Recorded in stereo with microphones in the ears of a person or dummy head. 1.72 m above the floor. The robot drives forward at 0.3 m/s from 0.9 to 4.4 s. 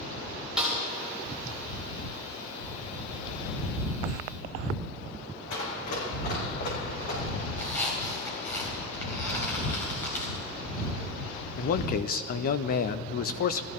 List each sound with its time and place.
0.6 s a snare drum: centre (ahead or behind), 4 m
5.5 s running footsteps: 55° left (ahead or behind), 4.5 m; by 7.4 s 50° left (ahead or behind), 5.5 m
7.5 s a squeak: 15° left (ahead or behind), 3.5 m
11.6 s a man speaking: 55° left (ahead or behind), 0.6 m